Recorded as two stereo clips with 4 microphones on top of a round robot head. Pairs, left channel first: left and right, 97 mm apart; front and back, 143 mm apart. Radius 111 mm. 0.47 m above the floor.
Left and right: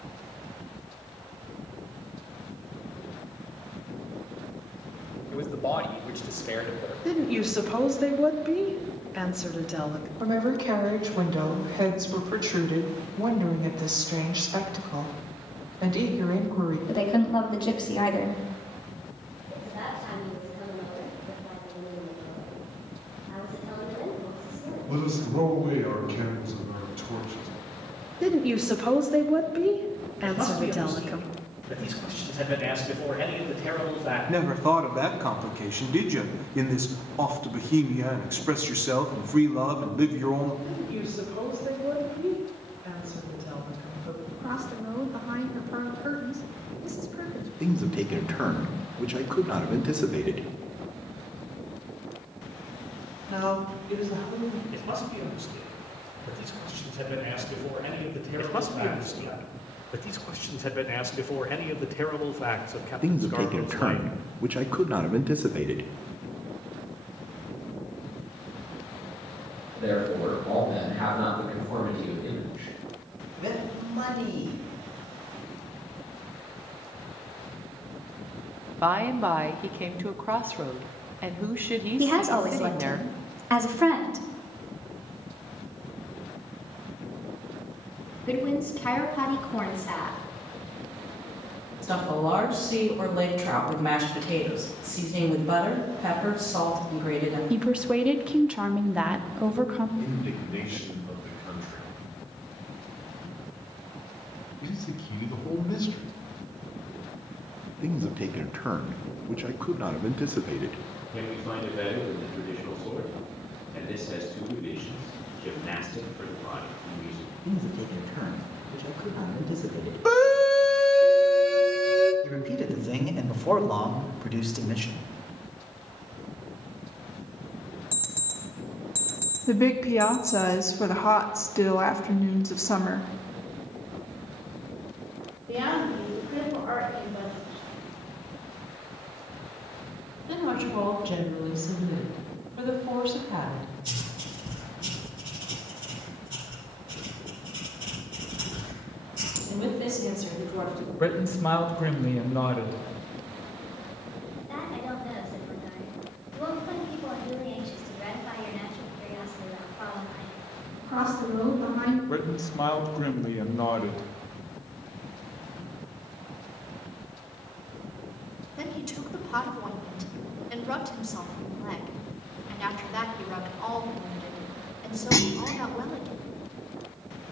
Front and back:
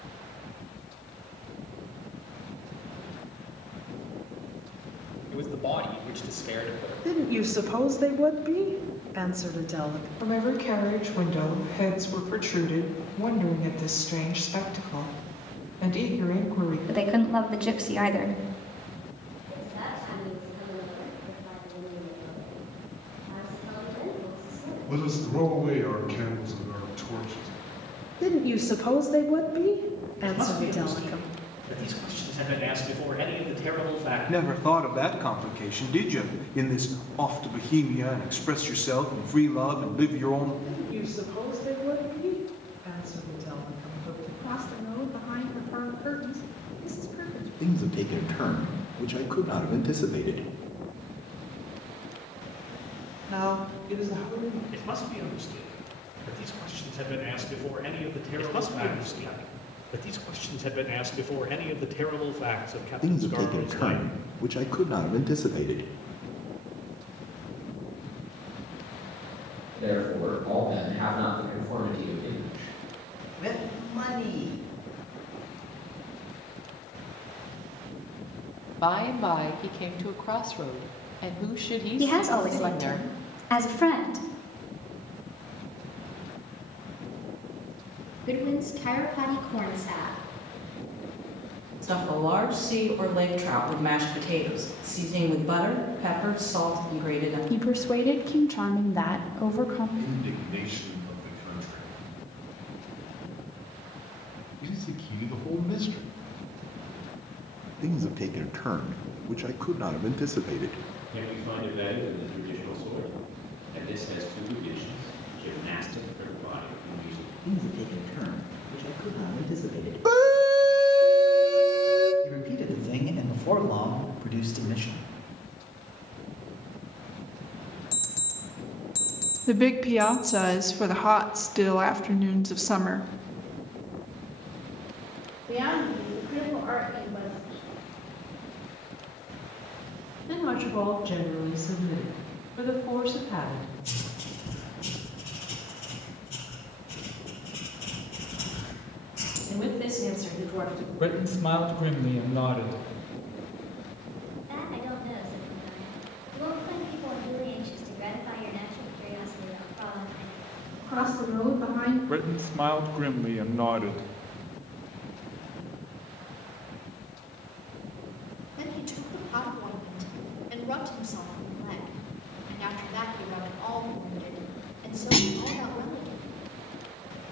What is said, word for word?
It was the body which despaired of her. Didn't you suppose they would be? Answered Adela. From every carriage window, heads were protruded, wondering at this strange spectacle, and eager inquiry. But they couldn't love the gypsy either. Let us throw away our candles and our torches. Didn't you suppose they would be? Answered Adela. But these questions had been asked before any of the terrible facts. Never thought of that complication, did you? In this off to Bohemia and express yourself and free love and live your own. Didn't you suppose they would be? Answered Adela. Across the road behind the pearl curtains. This is perfect. Things have taken a turn which I could not have anticipated. Now, it is the holy. It must be understood. But these questions had been asked before any of the terrible It must be understood. But these questions had been asked before any of the terrible facts of Captain Things have taken a turn, life. which I could not have anticipated. Therefore, all men have not the conformity of image. With money. By and by, he came to a crossroad, and who should he, he see has always loved there? Him, as a friend. Goodwin's Tirepatty corn salad. Stuff a large sea or lake trout with mashed potatoes, seasoning with butter, pepper, salt, and grated onion. He persuaded King Charming that, overcome indignation of the country. It is the key to the whole mystery. Things have taken a turn which I could not have anticipated. Can we find a value in the traditional sword? And this has two divisions, gymnastic for the body and music. Things have taken a turn which I could not have anticipated. He repeated the thing and before long produced emission. The big piazza is for the hot, still afternoons of summer. Beyond these, the critical art came by and Archibald generally submitted for the force of habit. And with this answer, the dwarf. Breton smiled grimly and nodded. That I don't know, said Montgomery. You won't find people unduly anxious to gratify your natural curiosity about Fraulein Ida. Across the road behind. Breton smiled grimly and nodded. Then he took the pot of ointment and rubbed himself on the leg, and after that he rubbed all the wounded, and so all got well again.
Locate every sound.
5.3 s a man speaking: 20° left, 2 m
7.0 s a woman speaking: 165° right, 1.0 m
10.2 s a woman speaking: 50° right, 2 m
16.9 s a woman speaking: 100° left, 1.5 m
19.5 s a woman speaking: 155° right, 3 m
24.9 s a man speaking: 90° right, 3.5 m
28.2 s a woman speaking: 20° right, 1.0 m
30.2 s a man speaking: 160° right, 4 m
34.3 s a man speaking: 65° right, 1.1 m
40.6 s a woman speaking: 110° right, 2.5 m
44.2 s a woman speaking: 40° right, 2 m
47.6 s a man speaking: 20° right, 1.5 m
53.3 s a woman speaking: 125° right, 2.5 m
54.7 s a man speaking: 95° right, 3.5 m
58.4 s a man speaking: 25° left, 1.5 m
63.0 s a man speaking: 30° right, 0.8 m
69.8 s a man speaking: 155° right, 5 m
73.4 s a man speaking: 85° right, 5 m
78.8 s a woman speaking: 35° right, 0.9 m
82.0 s a woman speaking: 55° right, 1.4 m
88.3 s a woman speaking: 25° left, 2.5 m
91.8 s a woman speaking: 145° right, 3.5 m
97.5 s a woman speaking: 25° right, 0.9 m
100.0 s a man speaking: 155° right, 4.5 m
104.6 s a man speaking: 50° left, 1.6 m
107.8 s a man speaking: 140° right, 0.7 m
111.1 s a man speaking: 165° left, 5.5 m
117.5 s a man speaking: 45° right, 3.5 m
120.0 s a scream: 170° left, 0.7 m
122.2 s a man speaking: straight ahead, 1.9 m
127.9 s an alarm clock: 20° right, 1.5 m
129.5 s a woman speaking: 85° left, 0.8 m
135.5 s a woman speaking: 115° right, 2.5 m
140.3 s a woman speaking: 65° right, 3 m
143.8 s writing: 55° right, 3 m
149.5 s a woman speaking: 105° right, 4.5 m
151.0 s a man speaking: 30° left, 2.0 m
154.5 s a woman speaking: 175° left, 3.5 m
160.7 s a woman speaking: 110° right, 5.5 m
162.1 s a man speaking: 110° left, 0.9 m
168.6 s a woman speaking: 5° left, 2.5 m
175.1 s a clunk: 40° left, 0.7 m